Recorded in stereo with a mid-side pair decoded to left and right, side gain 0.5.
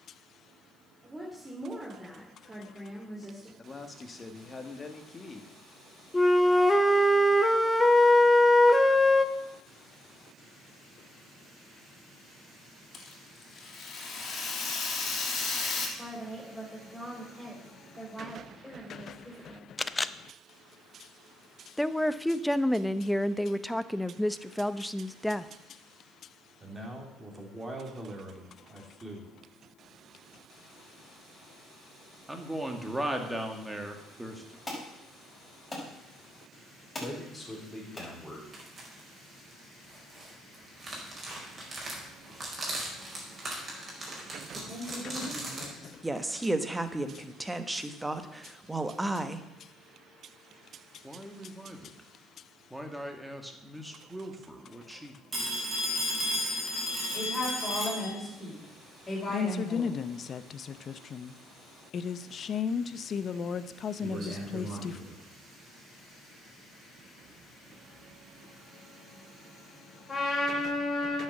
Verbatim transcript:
I want to see more of that, cried Graham, resisting. At last he said he hadn't any key. By the way, but the wrong head, the wild pyramid is visible. There were a few gentlemen in here, and they were talking of Mister Felderson's death. And now, with a wild hilarity, I flew. I'm going to ride down there, Thurston. Flitting swiftly downward. Yes, he is happy and content, she thought, while I... Why revive it? Might I ask Miss Wilford what she... It has fallen at his feet. And Sir Dinadan said to Sir Tristram, "It is shame to see the Lord's cousin of this place defeated."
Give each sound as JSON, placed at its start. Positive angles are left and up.
{"t": 1.0, "sound": "a woman speaking", "azimuth_deg": -20, "distance_m": 2.5}
{"t": 3.6, "sound": "a man speaking", "azimuth_deg": 30, "distance_m": 1.7}
{"t": 6.1, "sound": "a flute", "azimuth_deg": 15, "distance_m": 1.0}
{"t": 12.9, "sound": "a rattle", "azimuth_deg": 45, "distance_m": 3.0}
{"t": 16.0, "sound": "a woman speaking", "azimuth_deg": 5, "distance_m": 4.0}
{"t": 19.8, "sound": "a camera shutter", "azimuth_deg": 20, "distance_m": 0.5}
{"t": 21.8, "sound": "a woman speaking", "azimuth_deg": 5, "distance_m": 0.7}
{"t": 26.6, "sound": "a man speaking", "azimuth_deg": -20, "distance_m": 3.0}
{"t": 32.3, "sound": "a man speaking", "azimuth_deg": -10, "distance_m": 2.0}
{"t": 34.7, "sound": "an alarm", "azimuth_deg": 20, "distance_m": 5.5}
{"t": 37.0, "sound": "a man speaking", "azimuth_deg": 10, "distance_m": 4.0}
{"t": 38.5, "sound": "tearing paper", "azimuth_deg": -30, "distance_m": 4.5}
{"t": 44.6, "sound": "a woman speaking", "azimuth_deg": -40, "distance_m": 4.5}
{"t": 46.0, "sound": "a woman speaking", "azimuth_deg": -15, "distance_m": 1.2}
{"t": 51.0, "sound": "a man speaking", "azimuth_deg": -5, "distance_m": 1.9}
{"t": 55.3, "sound": "a phone ringing", "azimuth_deg": -30, "distance_m": 6.5}
{"t": 57.1, "sound": "a woman speaking", "azimuth_deg": 20, "distance_m": 5.0}
{"t": 59.3, "sound": "a woman speaking", "azimuth_deg": 45, "distance_m": 0.7}
{"t": 64.0, "sound": "a man speaking", "azimuth_deg": -55, "distance_m": 4.0}
{"t": 70.1, "sound": "a trumpet", "azimuth_deg": 25, "distance_m": 3.5}